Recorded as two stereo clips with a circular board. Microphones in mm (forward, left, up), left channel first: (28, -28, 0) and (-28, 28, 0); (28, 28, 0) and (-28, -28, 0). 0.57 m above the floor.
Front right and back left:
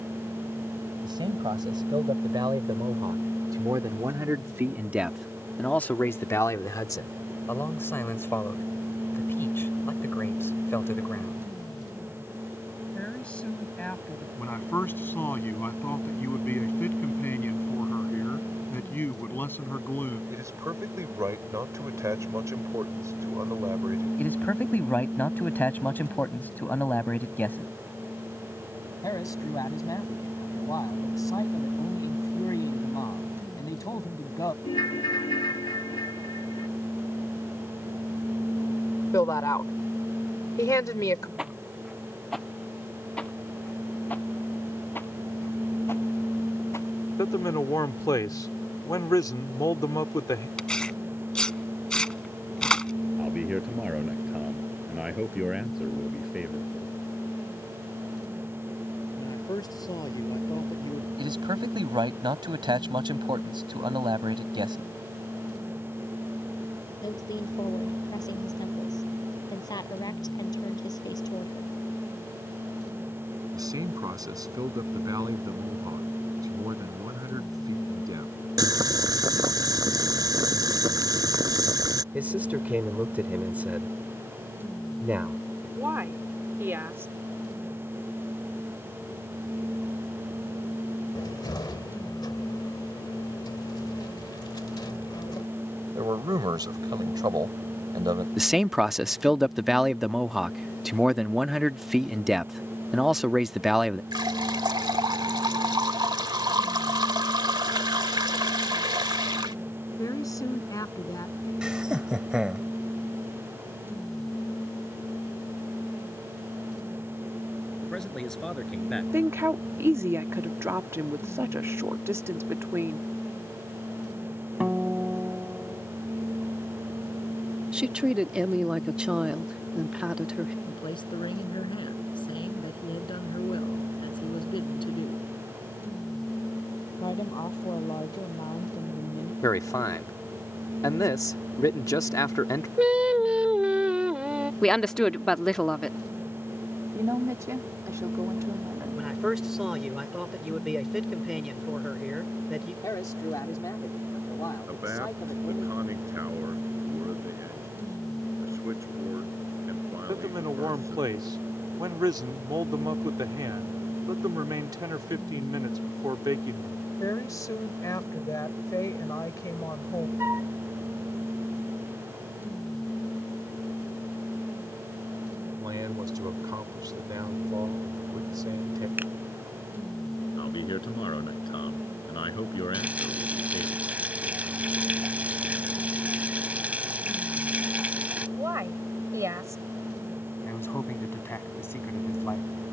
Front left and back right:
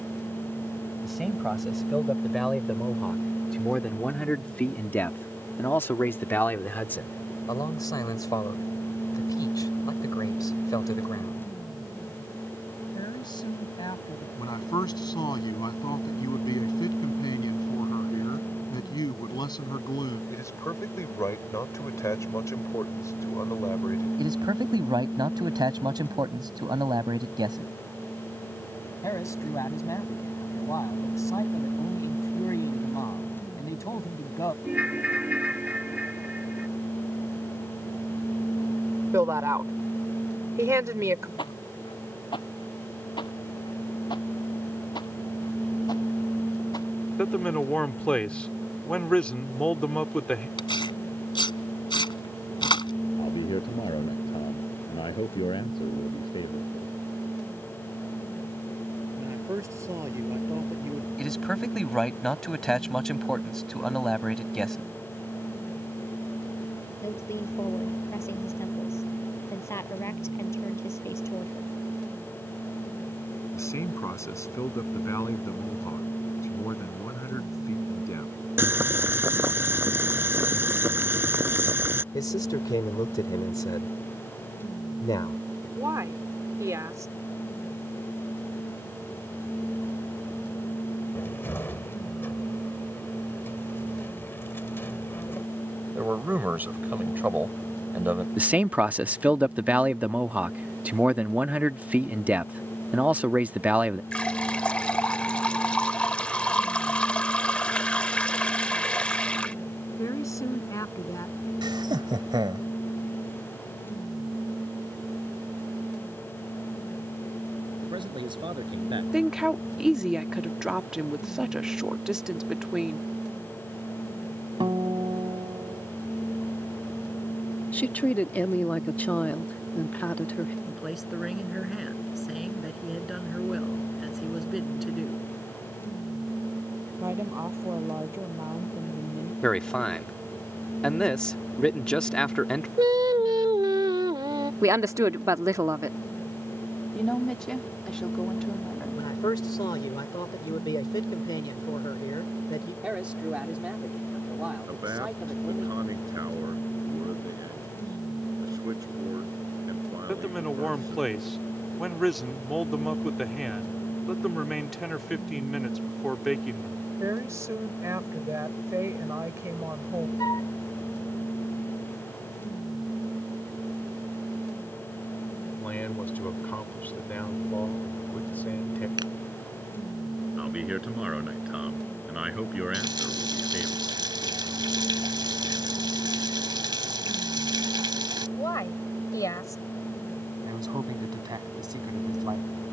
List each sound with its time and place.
1.0 s a man speaking: 135° left; by 7.2 s 20° right
7.5 s a man speaking: 10° left
12.9 s a woman speaking: 30° left
14.4 s a man speaking: 20° left
20.3 s a man speaking: 90° left
24.2 s a man speaking: 110° right
29.0 s a man speaking: 5° right
34.6 s a ringtone: 60° right
39.1 s a woman speaking: 85° right
41.4 s footsteps: 55° left; by 46.9 s 10° left
47.2 s a man speaking: 25° right
50.6 s tearing paper: 35° left
53.2 s a man speaking: 55° left
59.2 s a man speaking: 85° right
61.2 s a man speaking: 130° left
67.0 s a woman speaking: 10° right
73.5 s a man speaking: 95° left
78.6 s boiling: 165° left
82.1 s a man speaking: 65° left
85.8 s a woman speaking: 170° right
91.2 s a cupboard door: 15° right
96.0 s a man speaking: 160° left
98.4 s a man speaking: 150° right
104.1 s a running tap: 120° left
110.0 s a woman speaking: 5° right
111.6 s laughter: 145° right
117.8 s a man speaking: 130° right
119.1 s a woman speaking: 150° left
124.6 s a guitar: 150° right
127.7 s a woman speaking: 80° left
130.7 s a man speaking: 50° right
137.0 s a woman speaking: 75° right
139.4 s a man speaking: 30° right
142.8 s singing: 150° right
144.6 s a woman speaking: 125° right
146.9 s a woman speaking: 120° left
148.9 s a man speaking: 50° left
152.8 s a man speaking: 65° right
154.7 s a man speaking: 175° right
160.1 s a man speaking: 135° left
167.0 s a woman speaking: 85° right
170.2 s a flute: 80° left
175.6 s a man speaking: 110° left
179.0 s a finger snap: 160° right
180.4 s a man speaking: 55° right
182.7 s a running tap: 155° right
188.4 s a woman speaking: 85° left
190.4 s a man speaking: 105° right